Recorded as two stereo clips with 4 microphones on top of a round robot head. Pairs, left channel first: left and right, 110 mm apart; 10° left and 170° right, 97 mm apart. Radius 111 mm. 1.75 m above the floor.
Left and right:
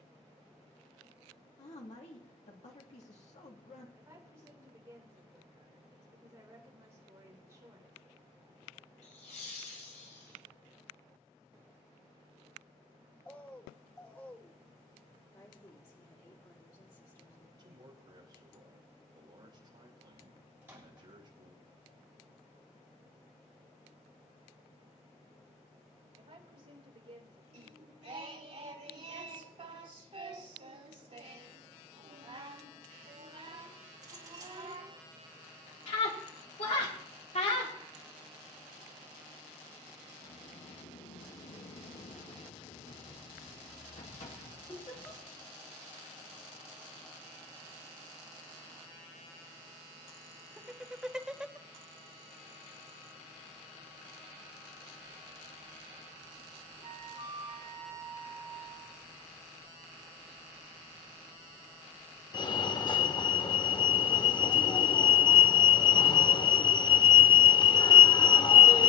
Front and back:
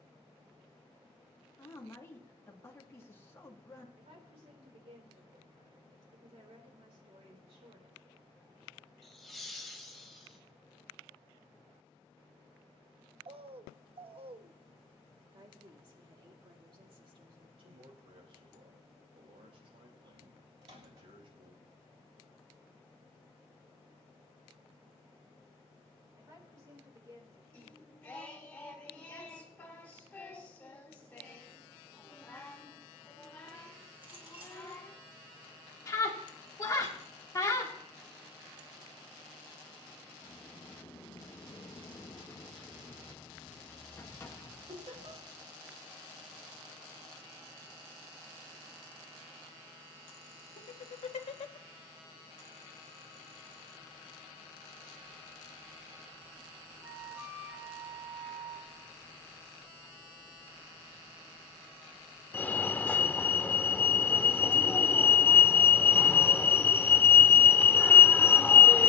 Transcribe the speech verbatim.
Ah, Marie, the butter piece is so good. five percent to the end because I recognize the word short. Five weeks in the eight brothers and sisters of Jacob. Four crafts brought a large tripod and a dirigible. five percent to the end. They have the Xbox Christmas Day.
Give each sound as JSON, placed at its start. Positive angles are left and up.
{"t": 1.6, "sound": "a woman speaking", "azimuth_deg": 70, "distance_m": 2.0}
{"t": 4.0, "sound": "a woman speaking", "azimuth_deg": -155, "distance_m": 3.0}
{"t": 9.0, "sound": "laughter", "azimuth_deg": 100, "distance_m": 4.5}
{"t": 13.2, "sound": "a bird", "azimuth_deg": 170, "distance_m": 0.8}
{"t": 15.3, "sound": "a woman speaking", "azimuth_deg": 155, "distance_m": 2.0}
{"t": 17.6, "sound": "a man speaking", "azimuth_deg": -140, "distance_m": 4.5}
{"t": 20.6, "sound": "a microwave", "azimuth_deg": -165, "distance_m": 3.0}
{"t": 26.2, "sound": "a woman speaking", "azimuth_deg": -120, "distance_m": 3.5}
{"t": 27.5, "sound": "singing", "azimuth_deg": -65, "distance_m": 2.5}
{"t": 34.0, "sound": "a clink", "azimuth_deg": -115, "distance_m": 2.5}
{"t": 35.9, "sound": "a scream", "azimuth_deg": 65, "distance_m": 2.5}
{"t": 40.2, "sound": "a sliding door", "azimuth_deg": 75, "distance_m": 1.2}
{"t": 44.7, "sound": "laughter", "azimuth_deg": 160, "distance_m": 6.0}
{"t": 50.6, "sound": "laughter", "azimuth_deg": -5, "distance_m": 1.1}
{"t": 56.8, "sound": "a flute", "azimuth_deg": -100, "distance_m": 4.5}
{"t": 62.3, "sound": "a fire alarm", "azimuth_deg": 75, "distance_m": 0.8}